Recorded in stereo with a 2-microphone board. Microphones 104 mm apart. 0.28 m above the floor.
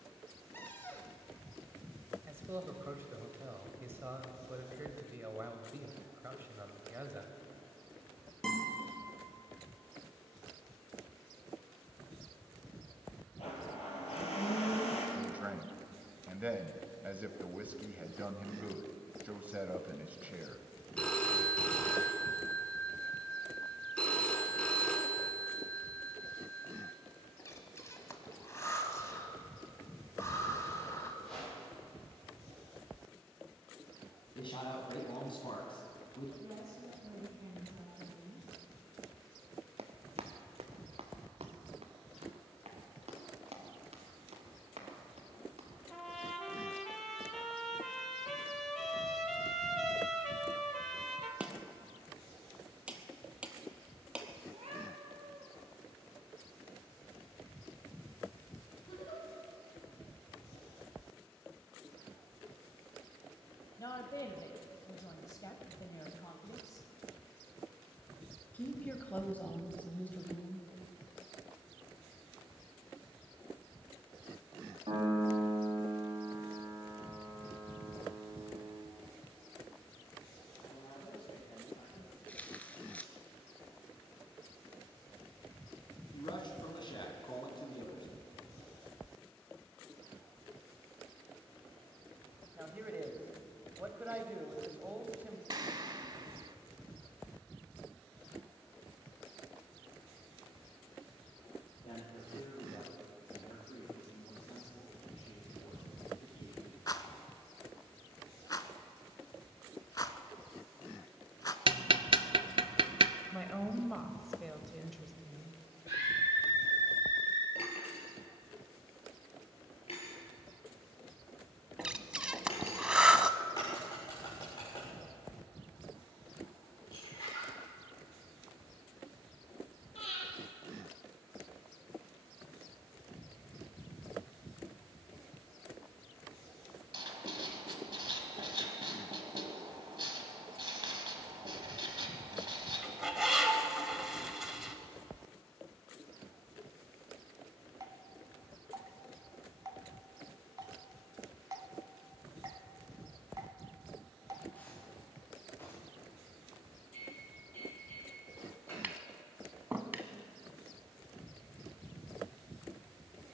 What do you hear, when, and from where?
0.5 s a cupboard door: 20° left (ahead or behind), 1.1 m
2.3 s a man speaking: 25° right (ahead or behind), 1.4 m
8.4 s a guitar: 5° left (ahead or behind), 5 m
13.4 s a blender: 75° left (ahead or behind), 3.5 m
15.2 s a man speaking: 15° right (ahead or behind), 1.0 m
21.0 s a phone ringing: 10° left (ahead or behind), 2 m
27.4 s breathing: 25° left (ahead or behind), 1.4 m
31.2 s a whoosh: 5° left (ahead or behind), 8 m
34.4 s a man speaking: 55° left (ahead or behind), 2 m
36.4 s a woman speaking: 30° right (ahead or behind), 2.5 m
39.8 s running footsteps: 75° right (ahead or behind), 0.9 m; by 45.7 s 80° right, 5 m
45.9 s a trumpet: 5° left (ahead or behind), 1.7 m
51.4 s chopping: 10° right (ahead or behind), 1.4 m
54.5 s a cat meowing: 75° right (ahead or behind), 2.5 m
58.9 s a giggle: 50° left (ahead or behind), 7 m
63.8 s a woman speaking: 35° left (ahead or behind), 1.1 m
68.5 s a woman speaking: 15° left (ahead or behind), 1.4 m
74.9 s a piano: 60° right (ahead or behind), 7.5 m
80.6 s a man speaking: 60° left (ahead or behind), 3 m
82.3 s tearing paper: 15° left (ahead or behind), 0.9 m
86.1 s a man speaking: 50° left (ahead or behind), 2.5 m
92.5 s a man speaking: 15° right (ahead or behind), 1.6 m
95.5 s an explosion: 45° right (ahead or behind), 0.8 m
101.8 s a man speaking: 80° left, 8 m
106.9 s a rattle: 35° left (ahead or behind), 0.7 m
111.7 s ticking: 65° right (ahead or behind), 0.6 m
113.3 s a woman speaking: centre (ahead or behind), 0.9 m
115.9 s a scream: 35° right (ahead or behind), 8 m
117.5 s cutlery clinking: 70° left (ahead or behind), 3.5 m
121.8 s breathing: 10° right (ahead or behind), 0.6 m
123.4 s a crack: 40° left (ahead or behind), 7.5 m
129.9 s breathing: 85° left, 4.5 m
136.9 s writing: 50° right (ahead or behind), 1.7 m
142.8 s a bird: 5° right (ahead or behind), 1.5 m
147.8 s dripping: 35° right (ahead or behind), 1.4 m
154.5 s footsteps: 15° left (ahead or behind), 4 m; by 156.1 s 25° left (ahead or behind), 4.5 m
156.9 s a microwave: 20° left (ahead or behind), 8 m
158.8 s tapping: 20° right (ahead or behind), 0.9 m